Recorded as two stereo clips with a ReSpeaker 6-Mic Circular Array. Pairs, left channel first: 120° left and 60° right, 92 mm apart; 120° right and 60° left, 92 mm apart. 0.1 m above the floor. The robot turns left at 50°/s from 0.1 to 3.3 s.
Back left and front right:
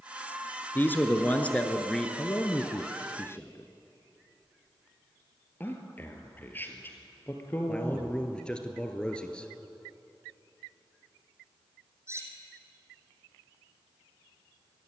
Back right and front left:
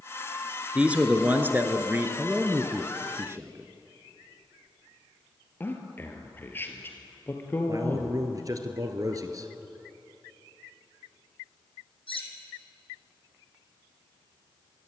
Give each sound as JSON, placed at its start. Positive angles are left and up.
{"t": 0.8, "sound": "a man speaking", "azimuth_deg": 115, "distance_m": 1.4}
{"t": 2.2, "sound": "a man speaking", "azimuth_deg": 145, "distance_m": 1.3}
{"t": 5.6, "sound": "a man speaking", "azimuth_deg": 180, "distance_m": 2.5}
{"t": 7.7, "sound": "a man speaking", "azimuth_deg": 45, "distance_m": 1.7}
{"t": 12.1, "sound": "cutlery clinking", "azimuth_deg": -120, "distance_m": 2.5}